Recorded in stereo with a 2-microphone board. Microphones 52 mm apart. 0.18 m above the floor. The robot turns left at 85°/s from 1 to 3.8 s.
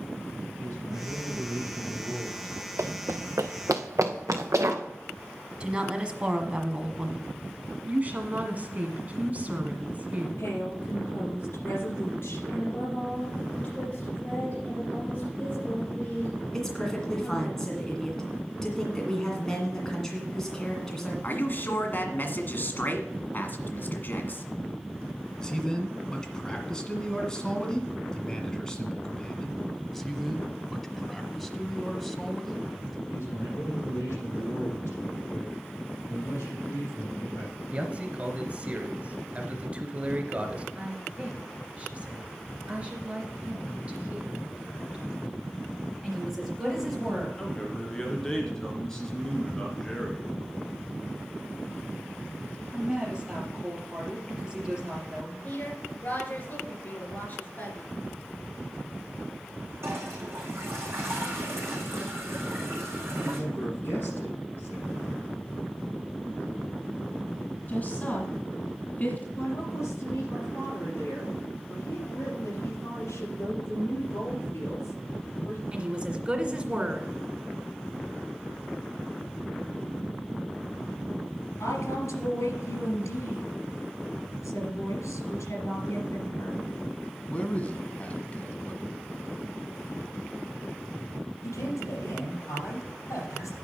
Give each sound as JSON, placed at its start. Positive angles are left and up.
{"t": 0.6, "sound": "a man speaking", "azimuth_deg": -75, "distance_m": 5.0}
{"t": 2.8, "sound": "running footsteps", "side_deg": -65, "distance_m": 0.5}
{"t": 5.5, "sound": "a woman speaking", "side_deg": -20, "distance_m": 1.3}
{"t": 7.9, "sound": "a woman speaking", "side_deg": -30, "distance_m": 1.2}
{"t": 10.4, "sound": "a woman speaking", "side_deg": 50, "distance_m": 4.0}
{"t": 12.5, "sound": "a woman speaking", "side_deg": 25, "distance_m": 5.0}
{"t": 16.5, "sound": "a woman speaking", "side_deg": 10, "distance_m": 2.0}
{"t": 21.2, "sound": "a man speaking", "side_deg": 40, "distance_m": 1.5}
{"t": 25.4, "sound": "a man speaking", "side_deg": 15, "distance_m": 1.7}
{"t": 29.9, "sound": "a man speaking", "side_deg": 5, "distance_m": 1.0}
{"t": 33.1, "sound": "a man speaking", "side_deg": 60, "distance_m": 6.5}
{"t": 37.7, "sound": "a man speaking", "side_deg": -30, "distance_m": 2.0}
{"t": 40.8, "sound": "a woman speaking", "side_deg": -25, "distance_m": 2.5}
{"t": 46.0, "sound": "a woman speaking", "side_deg": -5, "distance_m": 4.0}
{"t": 47.4, "sound": "a man speaking", "side_deg": 10, "distance_m": 2.0}
{"t": 52.7, "sound": "a woman speaking", "side_deg": -15, "distance_m": 3.5}
{"t": 55.4, "sound": "a woman speaking", "side_deg": 35, "distance_m": 3.5}
{"t": 59.8, "sound": "a toilet flushing", "side_deg": -55, "distance_m": 4.0}
{"t": 63.1, "sound": "a man speaking", "side_deg": 40, "distance_m": 6.0}
{"t": 67.7, "sound": "a woman speaking", "side_deg": 30, "distance_m": 1.9}
{"t": 69.3, "sound": "a woman speaking", "side_deg": 55, "distance_m": 5.0}
{"t": 75.7, "sound": "a woman speaking", "side_deg": -25, "distance_m": 1.9}
{"t": 81.6, "sound": "a woman speaking", "side_deg": 70, "distance_m": 3.0}
{"t": 87.3, "sound": "a man speaking", "side_deg": 30, "distance_m": 1.1}
{"t": 91.4, "sound": "a man speaking", "side_deg": 70, "distance_m": 5.0}